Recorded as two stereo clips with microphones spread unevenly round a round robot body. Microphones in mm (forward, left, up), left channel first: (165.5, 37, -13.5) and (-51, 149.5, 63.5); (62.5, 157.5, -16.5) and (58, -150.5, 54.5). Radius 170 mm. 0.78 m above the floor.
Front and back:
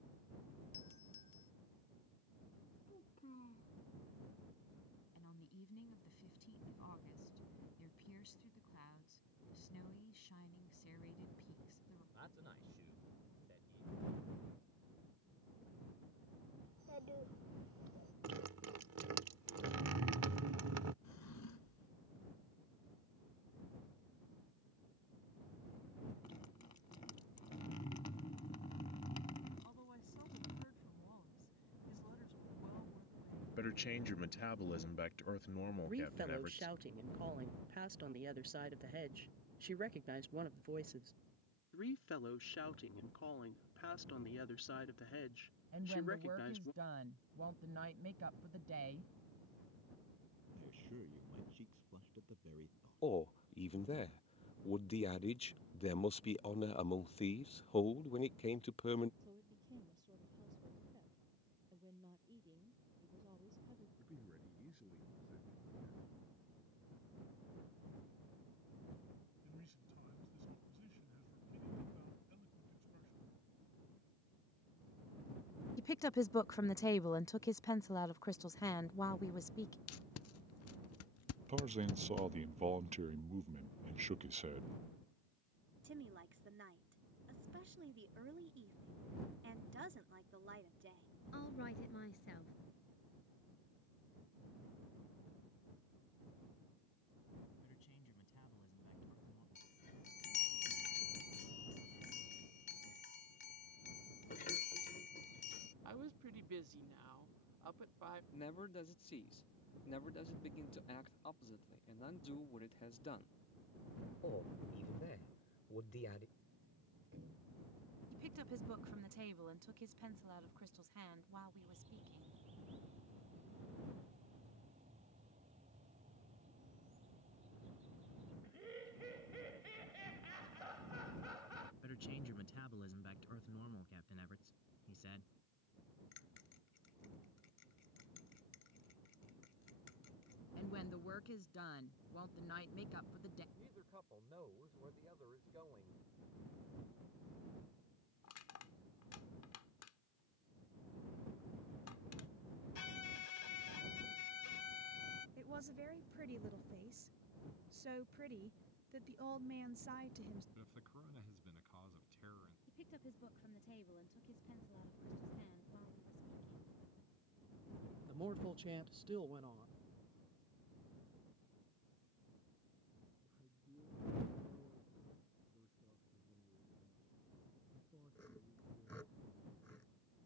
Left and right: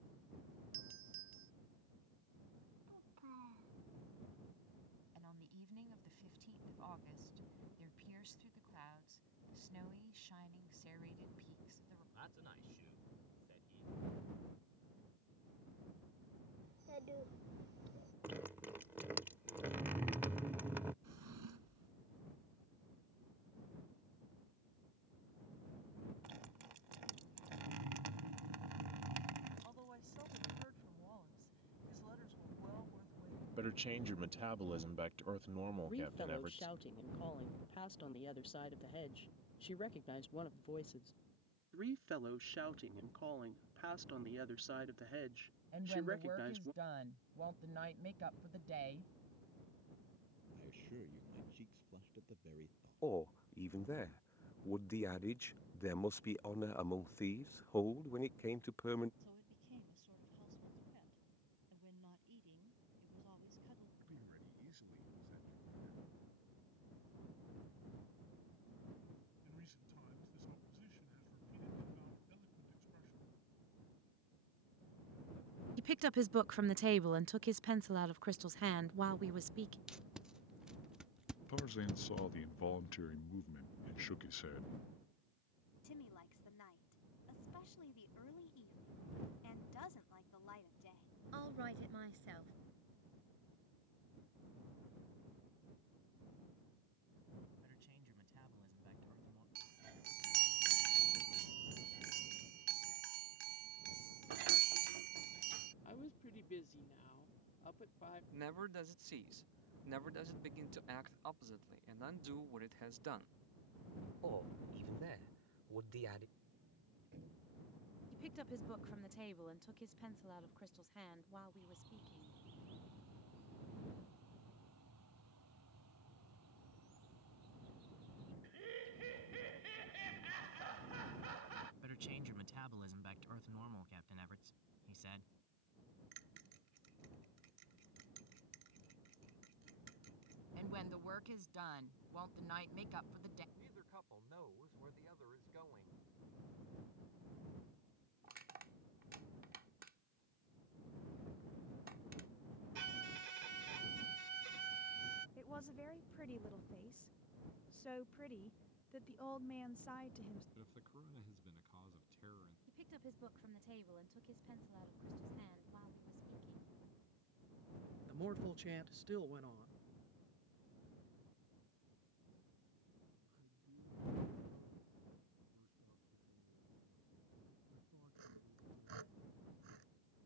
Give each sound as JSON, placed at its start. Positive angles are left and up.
{"t": 0.7, "sound": "a doorbell", "azimuth_deg": -85}
{"t": 2.9, "sound": "a child speaking", "azimuth_deg": -100}
{"t": 5.2, "sound": "a woman speaking", "azimuth_deg": -80}
{"t": 12.1, "sound": "a man speaking", "azimuth_deg": -145}
{"t": 16.6, "sound": "a child speaking", "azimuth_deg": -155}
{"t": 18.2, "sound": "dripping", "azimuth_deg": -170}
{"t": 21.0, "sound": "a drawer", "azimuth_deg": -65}
{"t": 26.2, "sound": "dripping", "azimuth_deg": -105}
{"t": 29.6, "sound": "a woman speaking", "azimuth_deg": -75}
{"t": 33.6, "sound": "a man speaking", "azimuth_deg": -15}
{"t": 35.9, "sound": "a woman speaking", "azimuth_deg": 95}
{"t": 41.7, "sound": "a woman speaking", "azimuth_deg": -40}
{"t": 45.7, "sound": "a woman speaking", "azimuth_deg": -150}
{"t": 50.5, "sound": "a man speaking", "azimuth_deg": -155}
{"t": 53.0, "sound": "a man speaking", "azimuth_deg": 20}
{"t": 59.2, "sound": "a woman speaking", "azimuth_deg": -130}
{"t": 64.0, "sound": "a man speaking", "azimuth_deg": -120}
{"t": 69.4, "sound": "a man speaking", "azimuth_deg": -145}
{"t": 75.8, "sound": "a woman speaking", "azimuth_deg": -55}
{"t": 79.9, "sound": "tape being pulled", "azimuth_deg": 0}
{"t": 81.5, "sound": "a man speaking", "azimuth_deg": 80}
{"t": 85.8, "sound": "a woman speaking", "azimuth_deg": 105}
{"t": 91.3, "sound": "a woman speaking", "azimuth_deg": -90}
{"t": 97.6, "sound": "a man speaking", "azimuth_deg": -70}
{"t": 99.5, "sound": "a chime", "azimuth_deg": -95}
{"t": 105.8, "sound": "a woman speaking", "azimuth_deg": 155}
{"t": 108.3, "sound": "a man speaking", "azimuth_deg": -80}
{"t": 114.2, "sound": "a man speaking", "azimuth_deg": -90}
{"t": 116.4, "sound": "a sliding door", "azimuth_deg": -150}
{"t": 118.1, "sound": "a woman speaking", "azimuth_deg": 170}
{"t": 121.5, "sound": "a bird", "azimuth_deg": -140}
{"t": 128.4, "sound": "laughter", "azimuth_deg": -125}
{"t": 131.8, "sound": "a man speaking", "azimuth_deg": -85}
{"t": 136.1, "sound": "a bell", "azimuth_deg": -75}
{"t": 140.6, "sound": "a woman speaking", "azimuth_deg": -85}
{"t": 143.6, "sound": "a woman speaking", "azimuth_deg": -130}
{"t": 148.2, "sound": "crushing", "azimuth_deg": -25}
{"t": 152.8, "sound": "a violin", "azimuth_deg": -60}
{"t": 155.4, "sound": "a woman speaking", "azimuth_deg": 130}
{"t": 160.6, "sound": "a man speaking", "azimuth_deg": -165}
{"t": 162.7, "sound": "a woman speaking", "azimuth_deg": -75}
{"t": 168.1, "sound": "a man speaking", "azimuth_deg": -125}
{"t": 173.2, "sound": "a man speaking", "azimuth_deg": -125}
{"t": 178.2, "sound": "sawing", "azimuth_deg": -115}